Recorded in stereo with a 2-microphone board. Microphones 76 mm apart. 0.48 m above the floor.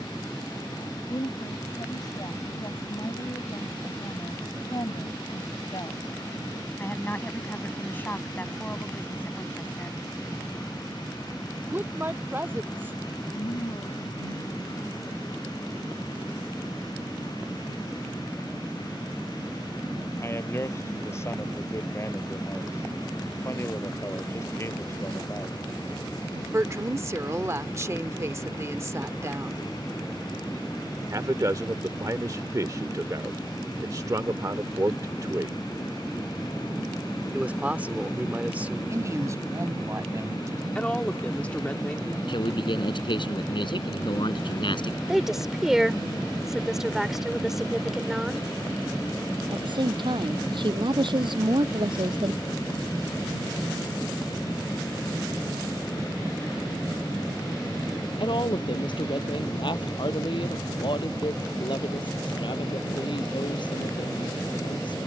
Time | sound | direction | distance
1.1 | a woman speaking | 60° left (ahead or behind) | ?
6.8 | a woman speaking | 20° left (ahead or behind) | ?
11.6 | a woman speaking | 20° right (ahead or behind) | ?
13.3 | a woman speaking | 75° left (ahead or behind) | ?
20.2 | a man speaking | 35° left (ahead or behind) | ?
26.5 | a woman speaking | 35° right (ahead or behind) | ?
31.1 | a man speaking | 45° right (ahead or behind) | ?
37.3 | a man speaking | 15° right (ahead or behind) | ?
38.9 | a man speaking | 40° right (ahead or behind) | ?
40.8 | a woman speaking | 15° left (ahead or behind) | ?
42.3 | a man speaking | 80° left | ?
45.1 | a woman speaking | 5° right (ahead or behind) | ?
49.5 | a woman speaking | 75° right (ahead or behind) | ?
58.2 | a woman speaking | 75° left (ahead or behind) | ?